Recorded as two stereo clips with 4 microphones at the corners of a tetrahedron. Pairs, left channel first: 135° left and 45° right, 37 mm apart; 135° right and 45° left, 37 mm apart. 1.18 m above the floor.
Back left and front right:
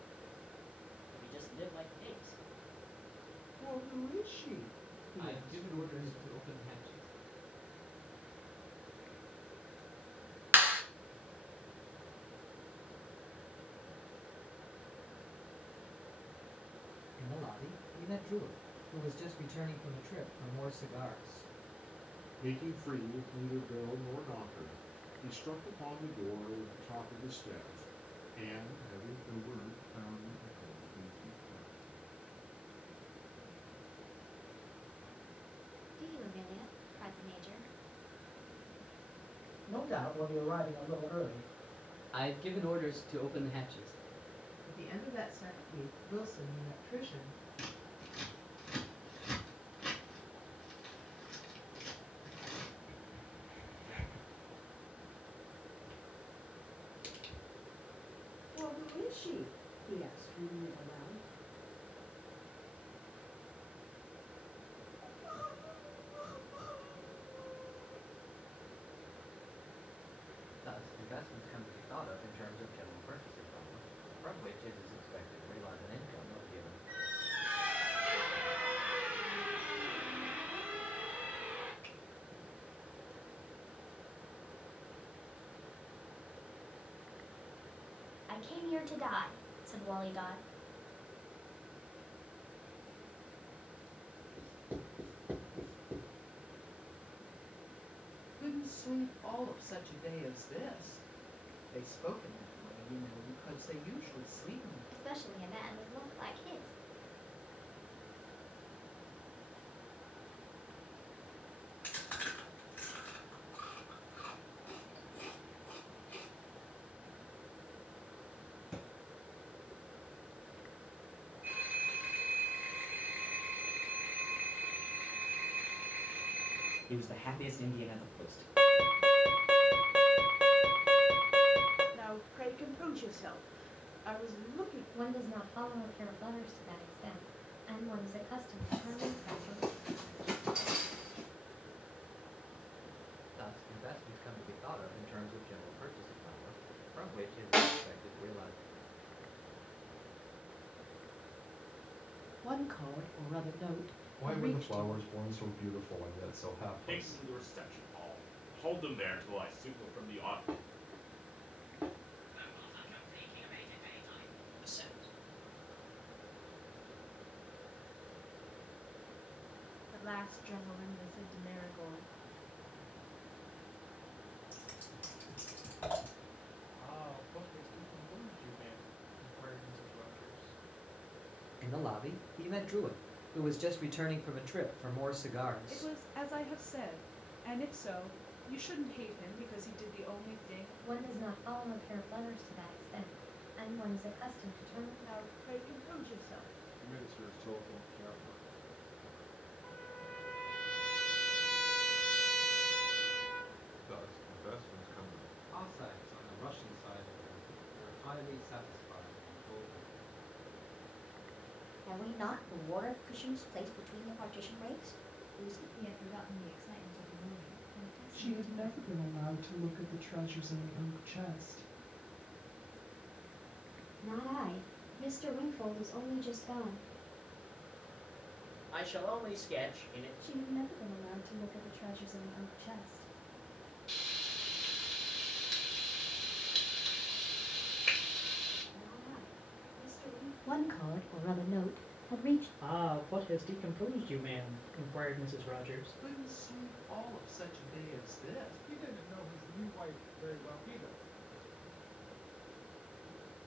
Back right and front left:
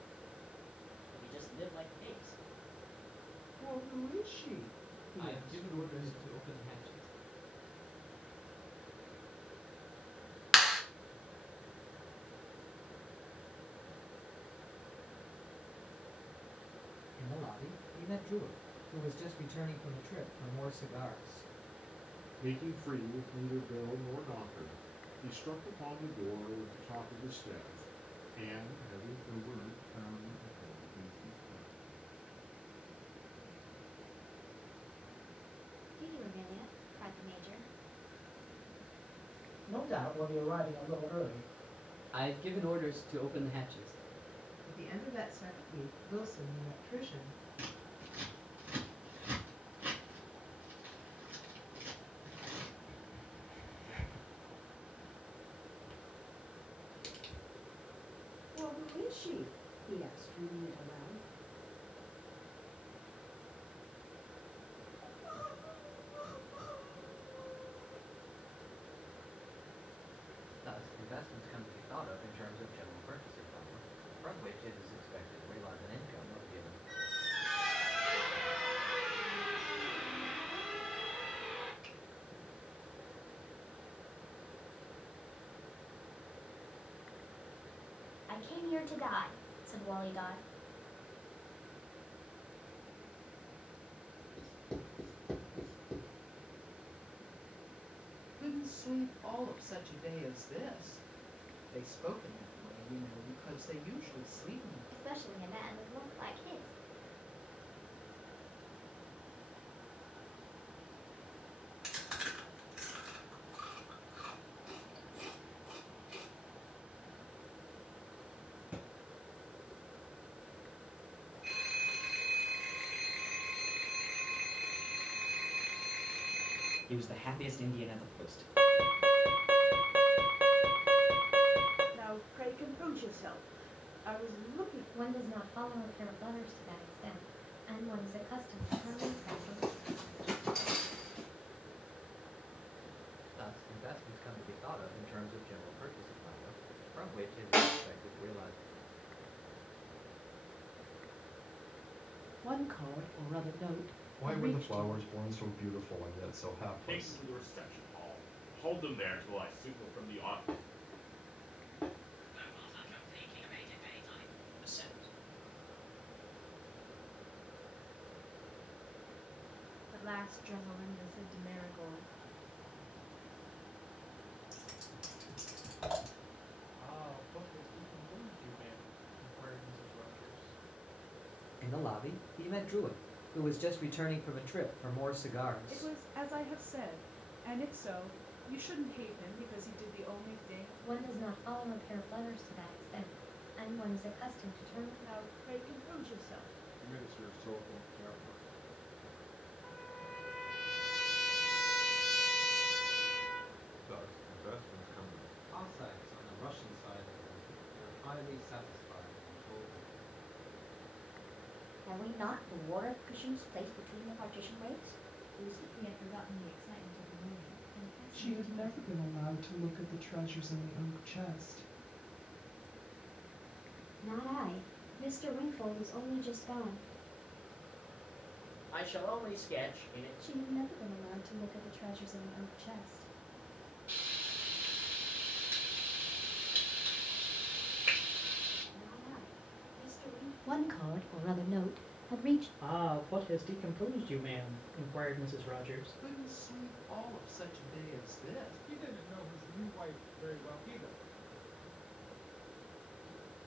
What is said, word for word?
We just live like pigs. Well, who is she? I've given orders to open the hatches. In the lobby, we met Julie, who was just returning from a trip for more cigars. Making free with neither bell nor knocker, he struck upon the door with the top of his staff, and, having overheard, found the hall empty. "Do you, Amelia?" cried the Major. "No doubt we'll be arriving a little early." "I've given orders to open the hatches." At the end of that second week, Wilson, the electrician, "Well, who is she?" he asked, reading it aloud. Thus, investments come to be thought of in terms of general purchasing power, from which it is expected to realize an income of given. "I came here to die," said Wally Dodd. "Couldn't sleep all of such a day as this." They spoke in that way, you know, because they usually sleep in that. Especially a man with work like his. He was the happiest Indian at the post. "Now, pray compose yourself. I was looking..." One does not follow a pair of letters to that extent, and one is accustomed to Herman's special. Thus, investments come to be thought of in terms of general purchasing power, from which it is expected to realize. One card, or rather note, Why were the flowers born so beautiful and yet so hapless? "Take them to the reception hall. Hold them there till I signal from the office." "Mobiles uncomplete. Activated anytime. Send." The last gentleman was said to Marigold. "Ah, what has informed you, ma'am?" inquired Missus Rogers. In the lobby, he met Druid, who was just returning from a trip for more cigars. "It was as I have said, and if so, you shouldn't hate him because he did the only thing..." One does not follow a pair of letters to that extent, and one is accustomed to turn about. "Pray compose yourself." The minister's telephone carefully. Thus, investments come to Cossacks on the Russian side of the river were highly satisfied and told them. "Have we not the water cushions placed between the partition breaks?" Lucy, he had forgotten the excitement of the morning. She had never been allowed to look at the treasures in the oak chest. "Not I. Mister Wingfold was only just gone." "I shall only sketch in it." She had never been allowed to look at the treasures in the oak chest. "Not I. Mister Wingfold..." One card, or rather note, had reached. "Ah, what has decomposed you, ma'am?" inquired Missus Rogers. "Couldn't sleep all of such a day as this." He didn't know his new wife very well either.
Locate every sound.
1.1 s a man speaking: straight behind, 0.8 m
3.6 s a woman speaking: 165° left, 1.0 m
5.2 s a man speaking: 70° right, 1.1 m
10.5 s a clap: 40° right, 0.5 m
17.2 s a man speaking: 160° right, 1.4 m
22.4 s a man speaking: 45° left, 0.7 m
29.3 s a man speaking: 175° right, 0.7 m
36.0 s a woman speaking: 25° left, 0.6 m
39.7 s a man speaking: 165° left, 1.2 m
42.1 s a man speaking: 70° left, 1.0 m
44.7 s a woman speaking: 120° left, 1.4 m
47.6 s scissors: 55° left, 0.9 m
52.9 s a crack: 70° right, 1.2 m
58.5 s a woman speaking: 120° left, 1.1 m
65.0 s crying: 115° right, 1.0 m
70.6 s a man speaking: 110° left, 1.0 m
76.9 s a squeak: 50° right, 0.6 m
81.8 s a finger snap: 125° left, 1.4 m
88.3 s a woman speaking: 125° right, 0.9 m
94.4 s writing: 65° right, 0.9 m
98.4 s a woman speaking: 95° left, 0.9 m
104.9 s a woman speaking: 30° left, 0.8 m
111.8 s chewing: 115° left, 1.4 m
118.7 s a thud: 55° left, 1.5 m
121.4 s a phone ringing: 40° right, 0.5 m
126.9 s a man speaking: 130° left, 0.9 m
128.6 s an alarm: 20° left, 0.6 m
131.9 s a woman speaking: 25° left, 0.6 m
134.9 s a woman speaking: 5° left, 0.7 m
138.6 s running footsteps: 105° left, 1.3 m; by 141.3 s 85° right, 1.4 m
143.4 s a man speaking: 5° right, 0.6 m
147.5 s a snare drum: 160° right, 1.2 m
152.4 s a woman speaking: 25° left, 0.5 m
154.2 s a man speaking: 130° left, 1.2 m
156.9 s a man speaking: 145° right, 0.8 m
160.5 s dishes clattering: 80° right, 0.6 m
162.3 s whispering: 50° right, 0.7 m
164.6 s a man speaking: 135° right, 1.1 m
169.9 s a woman speaking: 95° left, 0.5 m
174.5 s scissors: 115° left, 1.4 m
176.8 s a man speaking: 100° left, 1.0 m
181.6 s a man speaking: 120° right, 0.6 m
185.7 s a woman speaking: 70° left, 0.6 m
190.8 s a woman speaking: 75° right, 1.0 m
195.0 s a woman speaking: 105° left, 0.5 m
196.8 s a man speaking: 160° right, 1.5 m
199.6 s a trumpet: 125° left, 0.6 m
203.9 s a man speaking: 20° left, 0.6 m
205.4 s a man speaking: 110° left, 1.4 m
211.9 s a woman speaking: 60° left, 0.7 m
215.8 s a woman speaking: 155° right, 0.6 m
218.1 s a woman speaking: 75° right, 1.0 m
224.0 s a woman speaking: 140° right, 0.7 m
228.7 s a man speaking: 135° right, 0.8 m
230.2 s a woman speaking: 110° left, 0.9 m
233.9 s frying: 50° left, 0.9 m
238.7 s a woman speaking: 175° right, 1.2 m
240.5 s a woman speaking: 125° left, 0.5 m
242.6 s a man speaking: 20° right, 0.5 m
246.0 s a woman speaking: 175° right, 1.0 m
248.7 s a woman speaking: 160° left, 0.8 m